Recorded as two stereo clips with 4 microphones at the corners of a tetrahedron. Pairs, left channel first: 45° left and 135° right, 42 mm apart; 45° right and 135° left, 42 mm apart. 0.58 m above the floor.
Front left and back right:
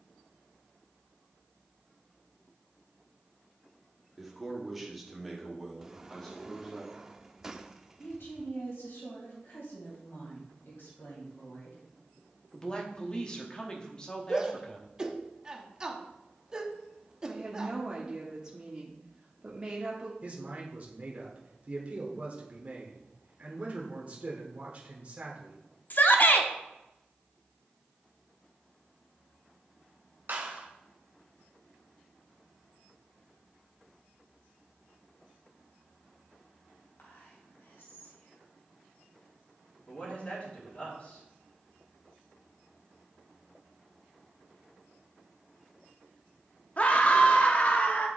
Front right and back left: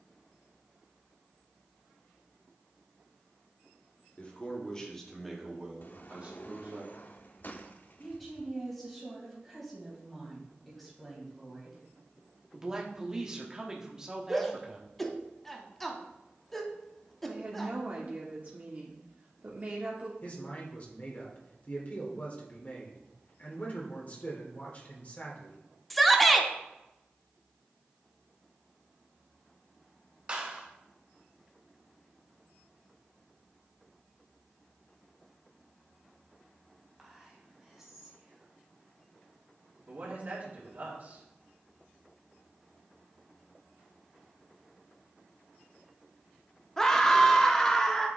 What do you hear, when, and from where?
4.2 s a man speaking: 55° right, 1.5 m; by 6.8 s 125° left, 1.8 m
5.8 s a sliding door: 60° right, 0.6 m
8.0 s a woman speaking: 45° left, 3 m
12.5 s a man speaking: 80° left, 1.1 m
14.3 s a shout: 110° right, 1.0 m
17.2 s a woman speaking: 165° left, 1.0 m
20.2 s a man speaking: 85° right, 1.4 m
25.9 s a shout: 40° left, 0.8 m
30.3 s a clap: 165° right, 2 m
37.0 s whispering: 55° left, 3.5 m
39.9 s a man speaking: 95° left, 4 m
46.8 s a scream: 20° left, 0.7 m